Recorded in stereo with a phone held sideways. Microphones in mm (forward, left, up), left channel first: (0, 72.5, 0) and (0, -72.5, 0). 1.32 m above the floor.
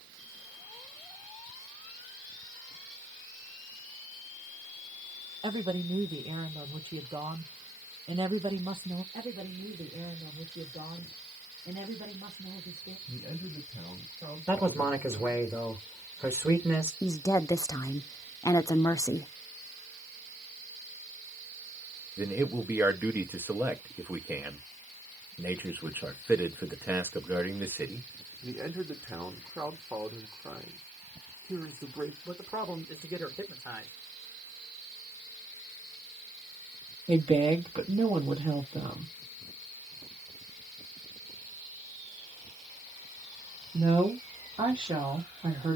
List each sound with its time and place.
5.4 s a woman speaking: 35° right (ahead or behind), 0.9 m
9.1 s a woman speaking: 55° right (ahead or behind), 2.5 m
13.1 s a man speaking: 35° right (ahead or behind), 4 m
14.5 s a man speaking: 20° right (ahead or behind), 1.6 m
17.0 s a woman speaking: 25° left (ahead or behind), 0.6 m
22.2 s a man speaking: 15° right (ahead or behind), 1.0 m
28.4 s a man speaking: 15° right (ahead or behind), 1.4 m
32.2 s a man speaking: 15° right (ahead or behind), 1.5 m
37.1 s a woman speaking: 45° right (ahead or behind), 2.0 m
43.7 s a woman speaking: 35° right (ahead or behind), 2 m